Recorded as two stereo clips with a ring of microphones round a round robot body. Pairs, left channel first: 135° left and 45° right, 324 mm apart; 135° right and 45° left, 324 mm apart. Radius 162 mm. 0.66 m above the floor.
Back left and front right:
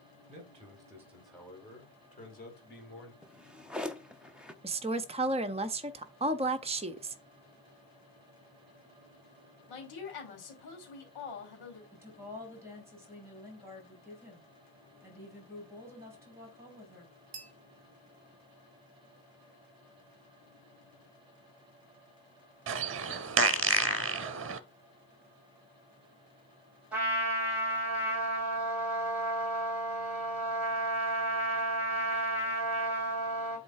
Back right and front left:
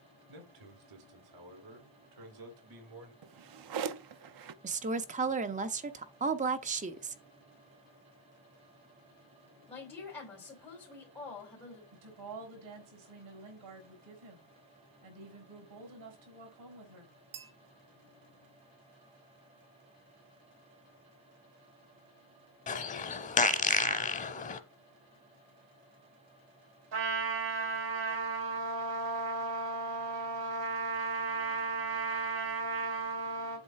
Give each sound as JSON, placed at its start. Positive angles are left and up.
{"t": 0.3, "sound": "a man speaking", "azimuth_deg": 20, "distance_m": 1.8}
{"t": 3.2, "sound": "a drawer", "azimuth_deg": 40, "distance_m": 0.5}
{"t": 4.6, "sound": "a woman speaking", "azimuth_deg": 5, "distance_m": 0.5}
{"t": 9.7, "sound": "a woman speaking", "azimuth_deg": 145, "distance_m": 2.5}
{"t": 11.9, "sound": "a woman speaking", "azimuth_deg": 35, "distance_m": 4.0}
{"t": 17.3, "sound": "a bell", "azimuth_deg": 20, "distance_m": 1.8}
{"t": 22.7, "sound": "a bird", "azimuth_deg": -75, "distance_m": 0.6}
{"t": 26.9, "sound": "a trumpet", "azimuth_deg": 40, "distance_m": 4.0}